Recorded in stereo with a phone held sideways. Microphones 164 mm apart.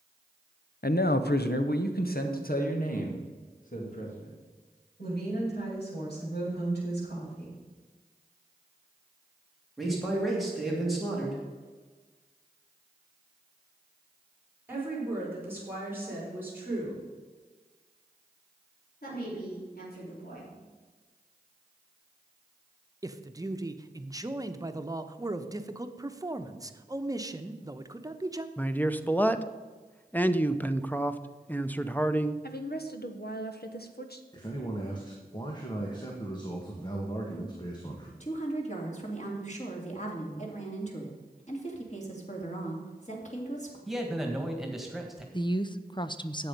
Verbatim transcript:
And now, prisoner, will you consent to tell your name? Said the president. Levine untied his horse and rode home to his coffee. Race by race, they have been slaughtered. Every word that the squire said was true. That may be, answered the boy. If the duty enjoined by the law were of difficult performance, omission, though it could not be just. My dear Spilett, and you, Pencroft, answered Harding. Having rested a while after this fortune. If anyone asks, why should I accept the results of valid arguments based on truth? Two hundred yards from the ambush shore of the avenue, it ran into it, and fifty paces further on, Zeb came to its. He had been annoyed and distressed. The youth crossed himself.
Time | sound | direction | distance
0.8 | a man speaking | 65° left (ahead or behind) | 0.7 m
5.0 | a woman speaking | 85° left | 6.5 m
9.8 | a man speaking | centre (ahead or behind) | 3 m
14.7 | a woman speaking | 10° right (ahead or behind) | 5 m
19.0 | a woman speaking | 70° left (ahead or behind) | 4 m
23.0 | a man speaking | 20° right (ahead or behind) | 0.8 m
28.6 | a man speaking | 10° left (ahead or behind) | 0.6 m
32.4 | a woman speaking | 75° left (ahead or behind) | 1.2 m
34.3 | a man speaking | 25° left (ahead or behind) | 1.5 m
38.2 | a woman speaking | 45° left (ahead or behind) | 3 m
43.9 | a man speaking | centre (ahead or behind) | 1.6 m
45.3 | a woman speaking | 30° left (ahead or behind) | 0.6 m